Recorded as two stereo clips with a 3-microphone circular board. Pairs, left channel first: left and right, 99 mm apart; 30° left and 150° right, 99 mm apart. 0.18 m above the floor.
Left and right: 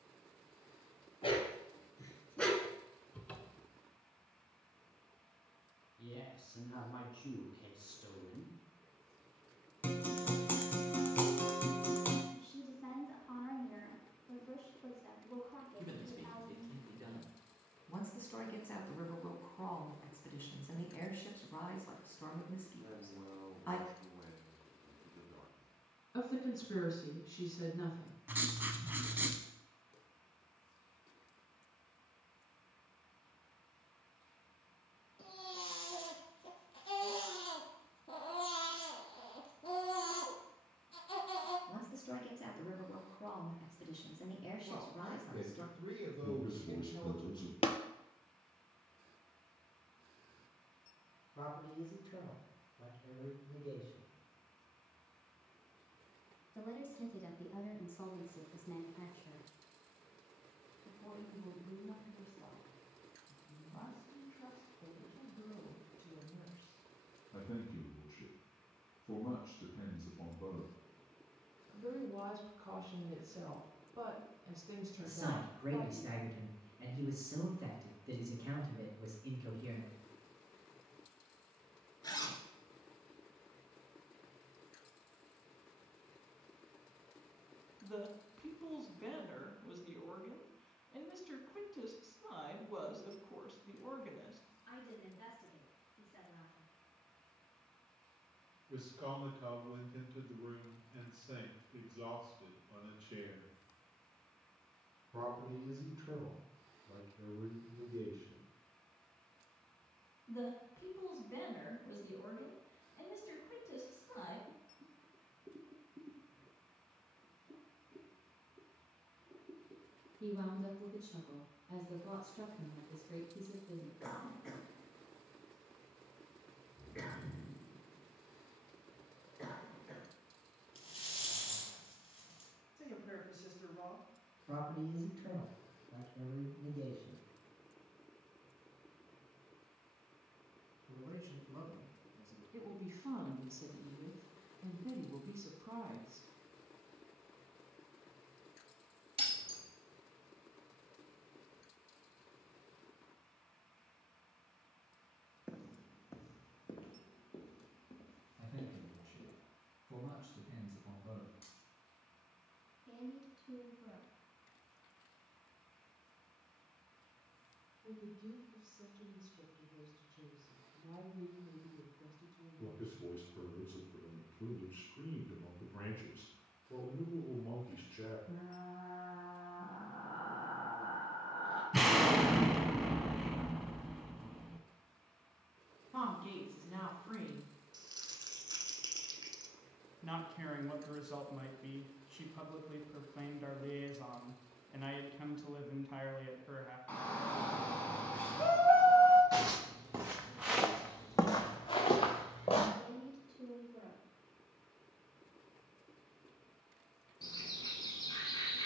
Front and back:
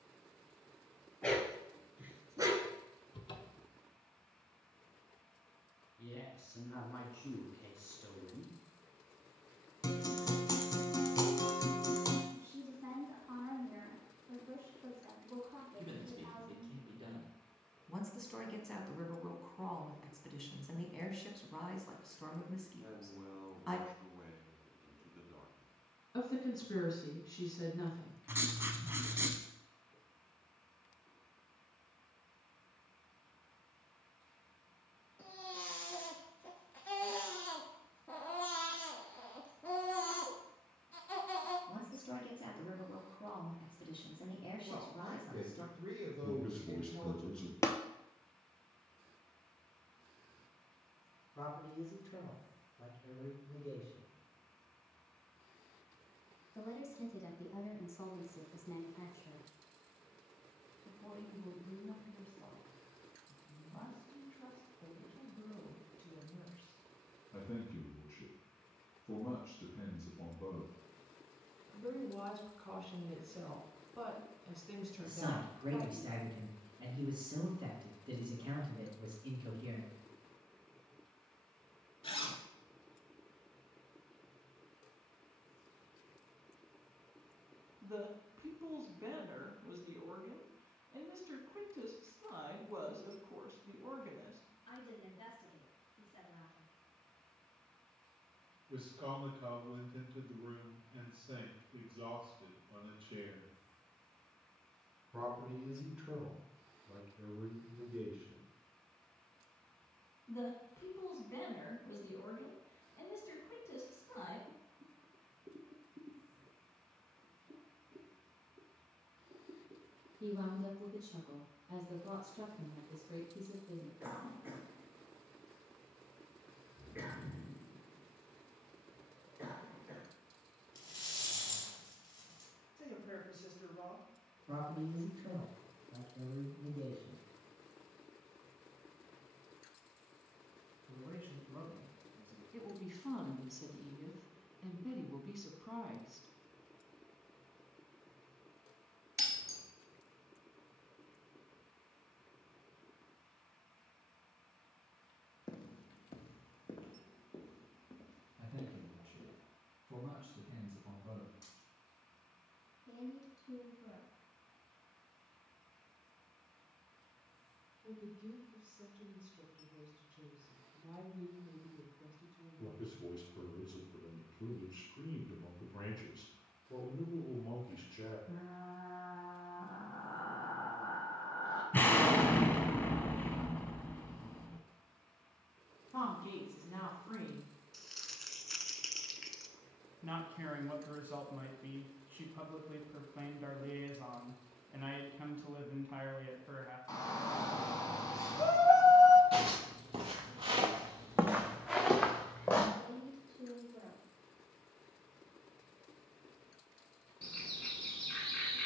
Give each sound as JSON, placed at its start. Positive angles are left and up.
{"t": 1.2, "sound": "a dog barking", "azimuth_deg": 105, "distance_m": 1.5}
{"t": 3.1, "sound": "a cupboard door", "azimuth_deg": 20, "distance_m": 0.5}
{"t": 6.0, "sound": "a woman speaking", "azimuth_deg": 85, "distance_m": 2.0}
{"t": 9.8, "sound": "a guitar", "azimuth_deg": 30, "distance_m": 0.7}
{"t": 12.3, "sound": "a woman speaking", "azimuth_deg": 180, "distance_m": 1.5}
{"t": 15.8, "sound": "a man speaking", "azimuth_deg": -140, "distance_m": 2.5}
{"t": 17.9, "sound": "a woman speaking", "azimuth_deg": 115, "distance_m": 1.3}
{"t": 22.8, "sound": "a man speaking", "azimuth_deg": -75, "distance_m": 1.3}
{"t": 26.1, "sound": "a woman speaking", "azimuth_deg": 55, "distance_m": 2.0}
{"t": 28.3, "sound": "writing", "azimuth_deg": -125, "distance_m": 0.6}
{"t": 35.2, "sound": "a baby crying", "azimuth_deg": 100, "distance_m": 1.0}
{"t": 41.7, "sound": "a woman speaking", "azimuth_deg": 50, "distance_m": 3.0}
{"t": 44.6, "sound": "a man speaking", "azimuth_deg": -100, "distance_m": 3.5}
{"t": 46.2, "sound": "a man speaking", "azimuth_deg": 110, "distance_m": 1.7}
{"t": 47.6, "sound": "tapping", "azimuth_deg": 90, "distance_m": 0.5}
{"t": 51.4, "sound": "a man speaking", "azimuth_deg": 75, "distance_m": 2.5}
{"t": 56.5, "sound": "a woman speaking", "azimuth_deg": 45, "distance_m": 1.1}
{"t": 60.9, "sound": "a woman speaking", "azimuth_deg": 85, "distance_m": 1.5}
{"t": 67.3, "sound": "a man speaking", "azimuth_deg": 75, "distance_m": 1.3}
{"t": 71.7, "sound": "a woman speaking", "azimuth_deg": -60, "distance_m": 1.8}
{"t": 75.0, "sound": "a man speaking", "azimuth_deg": -135, "distance_m": 2.0}
{"t": 82.0, "sound": "a zipper", "azimuth_deg": 45, "distance_m": 0.7}
{"t": 87.8, "sound": "a woman speaking", "azimuth_deg": 180, "distance_m": 1.2}
{"t": 94.7, "sound": "a woman speaking", "azimuth_deg": 50, "distance_m": 3.0}
{"t": 98.7, "sound": "a man speaking", "azimuth_deg": -135, "distance_m": 2.5}
{"t": 105.1, "sound": "a man speaking", "azimuth_deg": -80, "distance_m": 2.0}
{"t": 110.3, "sound": "a woman speaking", "azimuth_deg": 65, "distance_m": 1.6}
{"t": 114.5, "sound": "boiling", "azimuth_deg": -155, "distance_m": 0.8}
{"t": 120.2, "sound": "a woman speaking", "azimuth_deg": -125, "distance_m": 2.0}
{"t": 124.0, "sound": "a cough", "azimuth_deg": 170, "distance_m": 1.7}
{"t": 130.8, "sound": "a rattle", "azimuth_deg": 75, "distance_m": 3.0}
{"t": 132.8, "sound": "a man speaking", "azimuth_deg": 40, "distance_m": 2.5}
{"t": 134.5, "sound": "a man speaking", "azimuth_deg": -120, "distance_m": 3.0}
{"t": 140.9, "sound": "a man speaking", "azimuth_deg": -100, "distance_m": 1.2}
{"t": 142.5, "sound": "a woman speaking", "azimuth_deg": -60, "distance_m": 1.2}
{"t": 149.2, "sound": "breaking glass", "azimuth_deg": -90, "distance_m": 1.6}
{"t": 155.5, "sound": "footsteps", "azimuth_deg": -10, "distance_m": 0.5}
{"t": 158.4, "sound": "a man speaking", "azimuth_deg": -145, "distance_m": 3.0}
{"t": 161.4, "sound": "a dropped coin", "azimuth_deg": 80, "distance_m": 2.5}
{"t": 162.9, "sound": "a woman speaking", "azimuth_deg": -5, "distance_m": 1.9}
{"t": 167.8, "sound": "a woman speaking", "azimuth_deg": -75, "distance_m": 1.7}
{"t": 172.6, "sound": "a man speaking", "azimuth_deg": 30, "distance_m": 2.0}
{"t": 178.3, "sound": "frying", "azimuth_deg": 80, "distance_m": 2.5}
{"t": 181.7, "sound": "an explosion", "azimuth_deg": 0, "distance_m": 0.7}
{"t": 185.9, "sound": "a woman speaking", "azimuth_deg": 15, "distance_m": 1.6}
{"t": 187.7, "sound": "crumpling", "azimuth_deg": -55, "distance_m": 0.5}
{"t": 190.0, "sound": "a man speaking", "azimuth_deg": -165, "distance_m": 1.0}
{"t": 196.9, "sound": "a shout", "azimuth_deg": 30, "distance_m": 1.3}
{"t": 199.3, "sound": "footsteps", "azimuth_deg": -140, "distance_m": 1.6}
{"t": 202.8, "sound": "a woman speaking", "azimuth_deg": -105, "distance_m": 3.0}
{"t": 207.2, "sound": "a bird", "azimuth_deg": 105, "distance_m": 1.3}